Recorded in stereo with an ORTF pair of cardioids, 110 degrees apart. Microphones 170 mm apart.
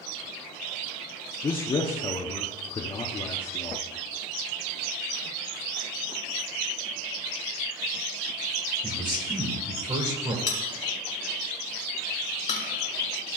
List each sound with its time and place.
1.4 s a man speaking: 30° left, 0.9 m
8.8 s a man speaking: 30° right, 2.5 m
10.5 s a bell: 50° left, 2 m